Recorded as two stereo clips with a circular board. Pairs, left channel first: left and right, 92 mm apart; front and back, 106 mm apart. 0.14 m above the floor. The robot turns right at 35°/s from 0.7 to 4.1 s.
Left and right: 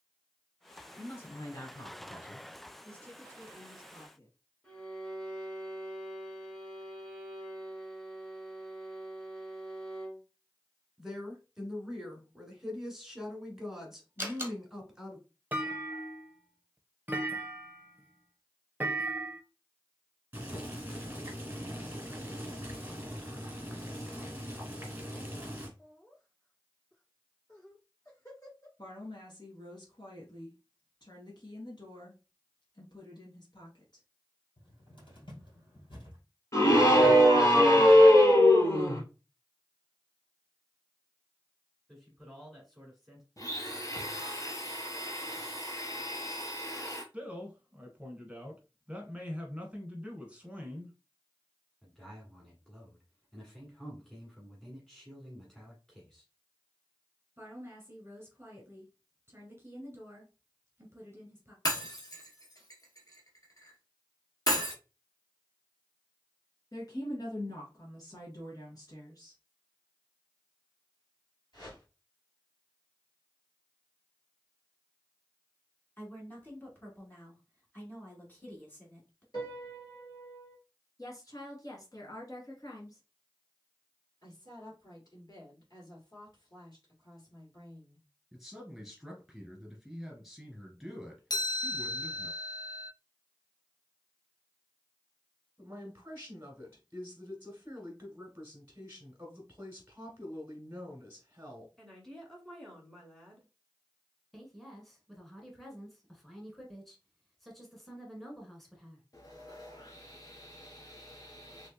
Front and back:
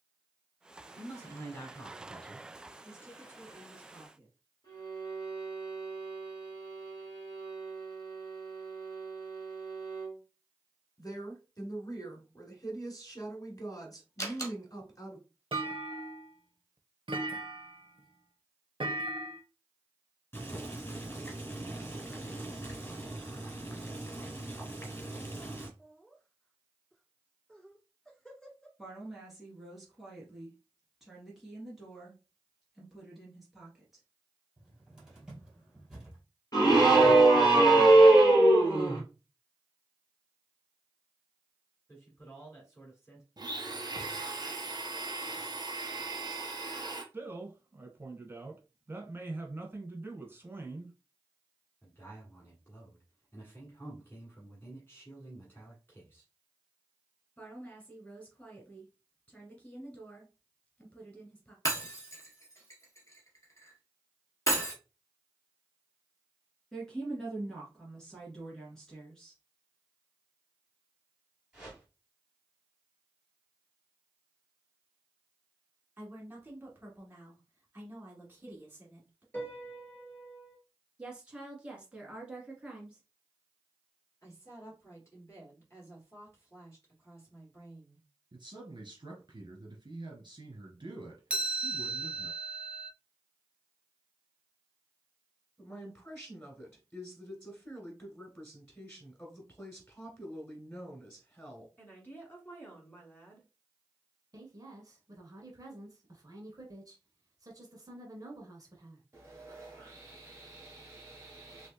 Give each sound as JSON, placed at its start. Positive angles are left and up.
{"t": 1.0, "sound": "a man speaking", "azimuth_deg": 35, "distance_m": 2.0}
{"t": 2.9, "sound": "a woman speaking", "azimuth_deg": 25, "distance_m": 1.3}
{"t": 4.6, "sound": "a violin", "azimuth_deg": 15, "distance_m": 1.5}
{"t": 11.0, "sound": "a woman speaking", "azimuth_deg": -5, "distance_m": 1.4}
{"t": 14.2, "sound": "a door slam", "azimuth_deg": -40, "distance_m": 1.3}
{"t": 15.5, "sound": "a clunk", "azimuth_deg": -155, "distance_m": 0.7}
{"t": 20.3, "sound": "boiling", "azimuth_deg": -35, "distance_m": 1.9}
{"t": 25.8, "sound": "laughter", "azimuth_deg": 80, "distance_m": 2.5}
{"t": 28.8, "sound": "a woman speaking", "azimuth_deg": 95, "distance_m": 1.7}
{"t": 34.6, "sound": "a cupboard door", "azimuth_deg": 100, "distance_m": 2.5}
{"t": 36.5, "sound": "a scream", "azimuth_deg": 45, "distance_m": 2.5}
{"t": 41.9, "sound": "a man speaking", "azimuth_deg": 0, "distance_m": 1.6}
{"t": 43.4, "sound": "a blender", "azimuth_deg": 135, "distance_m": 0.9}
{"t": 47.1, "sound": "a man speaking", "azimuth_deg": -145, "distance_m": 1.1}
{"t": 51.8, "sound": "a man speaking", "azimuth_deg": 15, "distance_m": 1.7}
{"t": 57.4, "sound": "a woman speaking", "azimuth_deg": -60, "distance_m": 1.9}
{"t": 61.6, "sound": "breaking glass", "azimuth_deg": 50, "distance_m": 1.6}
{"t": 66.7, "sound": "a woman speaking", "azimuth_deg": 80, "distance_m": 1.4}
{"t": 71.5, "sound": "a whoosh", "azimuth_deg": 100, "distance_m": 3.0}
{"t": 76.0, "sound": "a woman speaking", "azimuth_deg": 135, "distance_m": 1.7}
{"t": 79.3, "sound": "a piano", "azimuth_deg": 70, "distance_m": 2.0}
{"t": 81.0, "sound": "a woman speaking", "azimuth_deg": 105, "distance_m": 1.5}
{"t": 84.2, "sound": "a woman speaking", "azimuth_deg": 55, "distance_m": 2.0}
{"t": 88.3, "sound": "a man speaking", "azimuth_deg": -175, "distance_m": 2.0}
{"t": 91.3, "sound": "a chime", "azimuth_deg": 105, "distance_m": 0.8}
{"t": 95.6, "sound": "a woman speaking", "azimuth_deg": -45, "distance_m": 1.3}
{"t": 101.8, "sound": "a woman speaking", "azimuth_deg": 10, "distance_m": 1.5}
{"t": 104.3, "sound": "a woman speaking", "azimuth_deg": 180, "distance_m": 1.3}
{"t": 109.1, "sound": "sawing", "azimuth_deg": 120, "distance_m": 1.7}